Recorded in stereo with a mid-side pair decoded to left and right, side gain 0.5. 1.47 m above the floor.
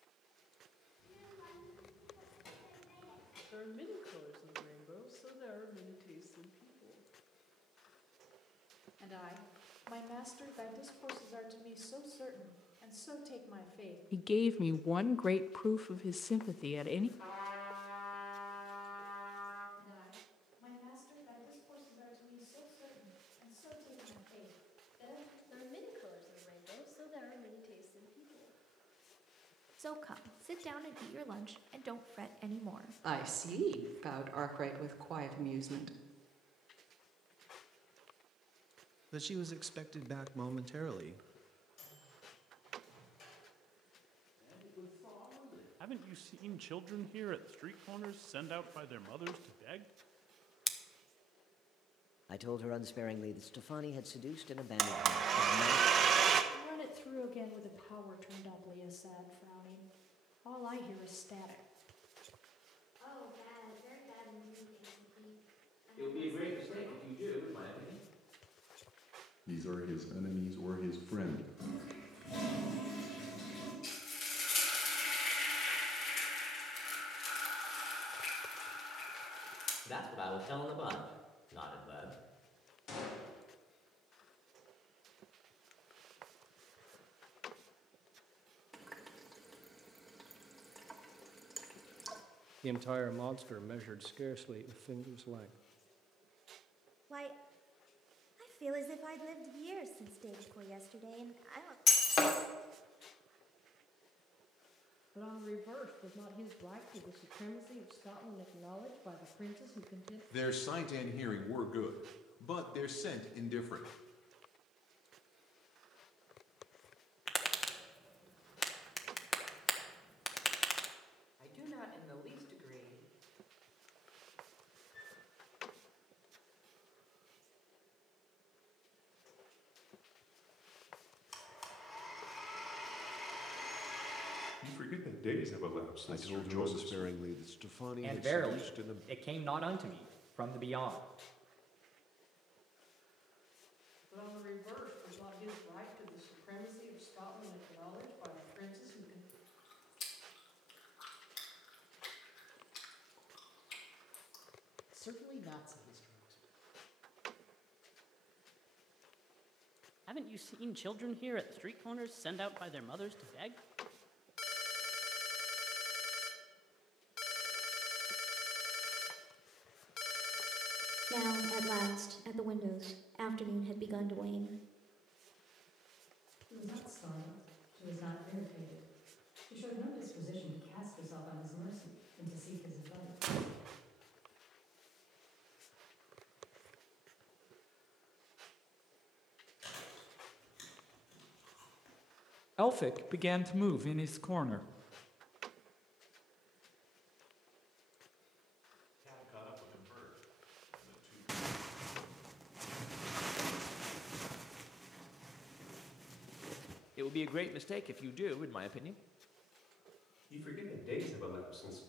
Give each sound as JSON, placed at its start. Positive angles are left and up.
{"t": 1.0, "sound": "a child speaking", "azimuth_deg": 55, "distance_m": 6.5}
{"t": 3.5, "sound": "a woman speaking", "azimuth_deg": 45, "distance_m": 1.9}
{"t": 9.0, "sound": "a woman speaking", "azimuth_deg": 25, "distance_m": 2.5}
{"t": 14.1, "sound": "a woman speaking", "azimuth_deg": 35, "distance_m": 0.6}
{"t": 17.2, "sound": "a trumpet", "azimuth_deg": 65, "distance_m": 3.5}
{"t": 19.8, "sound": "a woman speaking", "azimuth_deg": 70, "distance_m": 5.5}
{"t": 25.5, "sound": "a woman speaking", "azimuth_deg": 45, "distance_m": 2.5}
{"t": 29.8, "sound": "a woman speaking", "azimuth_deg": -30, "distance_m": 1.1}
{"t": 33.0, "sound": "a woman speaking", "azimuth_deg": -50, "distance_m": 1.7}
{"t": 39.1, "sound": "a man speaking", "azimuth_deg": -30, "distance_m": 0.6}
{"t": 41.8, "sound": "a microwave", "azimuth_deg": 65, "distance_m": 6.0}
{"t": 44.4, "sound": "a man speaking", "azimuth_deg": 50, "distance_m": 4.0}
{"t": 45.8, "sound": "a man speaking", "azimuth_deg": -65, "distance_m": 0.5}
{"t": 50.7, "sound": "scissors", "azimuth_deg": 30, "distance_m": 0.9}
{"t": 52.3, "sound": "a man speaking", "azimuth_deg": 55, "distance_m": 0.5}
{"t": 54.8, "sound": "a blender", "azimuth_deg": -45, "distance_m": 1.1}
{"t": 56.5, "sound": "a woman speaking", "azimuth_deg": 60, "distance_m": 1.8}
{"t": 63.0, "sound": "a woman speaking", "azimuth_deg": 65, "distance_m": 6.0}
{"t": 66.0, "sound": "a man speaking", "azimuth_deg": 50, "distance_m": 5.0}
{"t": 69.5, "sound": "a man speaking", "azimuth_deg": 35, "distance_m": 1.7}
{"t": 71.6, "sound": "a toilet flushing", "azimuth_deg": 65, "distance_m": 5.5}
{"t": 73.8, "sound": "frying", "azimuth_deg": 60, "distance_m": 3.0}
{"t": 79.8, "sound": "a man speaking", "azimuth_deg": 40, "distance_m": 4.0}
{"t": 82.9, "sound": "a gunshot", "azimuth_deg": 65, "distance_m": 2.5}
{"t": 88.7, "sound": "a running tap", "azimuth_deg": -5, "distance_m": 1.4}
{"t": 92.6, "sound": "a man speaking", "azimuth_deg": -45, "distance_m": 0.6}
{"t": 97.1, "sound": "a woman speaking", "azimuth_deg": -20, "distance_m": 1.4}
{"t": 101.9, "sound": "breaking glass", "azimuth_deg": 60, "distance_m": 2.5}
{"t": 105.2, "sound": "a woman speaking", "azimuth_deg": 15, "distance_m": 1.4}
{"t": 110.3, "sound": "a man speaking", "azimuth_deg": 70, "distance_m": 1.4}
{"t": 117.3, "sound": "tapping", "azimuth_deg": 20, "distance_m": 1.4}
{"t": 121.4, "sound": "a man speaking", "azimuth_deg": 30, "distance_m": 3.0}
{"t": 124.9, "sound": "a flute", "azimuth_deg": 50, "distance_m": 5.0}
{"t": 131.3, "sound": "a blender", "azimuth_deg": 30, "distance_m": 3.5}
{"t": 134.6, "sound": "a man speaking", "azimuth_deg": 50, "distance_m": 2.0}
{"t": 136.1, "sound": "a man speaking", "azimuth_deg": 30, "distance_m": 0.8}
{"t": 138.0, "sound": "a man speaking", "azimuth_deg": -30, "distance_m": 1.0}
{"t": 144.1, "sound": "a woman speaking", "azimuth_deg": 50, "distance_m": 5.0}
{"t": 149.3, "sound": "chewing", "azimuth_deg": 70, "distance_m": 2.5}
{"t": 154.9, "sound": "a man speaking", "azimuth_deg": 65, "distance_m": 1.3}
{"t": 160.1, "sound": "a man speaking", "azimuth_deg": -10, "distance_m": 0.6}
{"t": 164.4, "sound": "a ringtone", "azimuth_deg": 60, "distance_m": 1.3}
{"t": 171.1, "sound": "a woman speaking", "azimuth_deg": -40, "distance_m": 1.6}
{"t": 176.5, "sound": "a woman speaking", "azimuth_deg": 55, "distance_m": 5.0}
{"t": 183.2, "sound": "a gunshot", "azimuth_deg": -65, "distance_m": 1.3}
{"t": 189.6, "sound": "chewing", "azimuth_deg": 55, "distance_m": 6.5}
{"t": 192.6, "sound": "a man speaking", "azimuth_deg": 15, "distance_m": 0.9}
{"t": 199.0, "sound": "a man speaking", "azimuth_deg": 45, "distance_m": 4.5}
{"t": 201.3, "sound": "tearing paper", "azimuth_deg": -5, "distance_m": 0.8}
{"t": 207.0, "sound": "a man speaking", "azimuth_deg": 45, "distance_m": 0.5}
{"t": 210.3, "sound": "a man speaking", "azimuth_deg": 60, "distance_m": 4.5}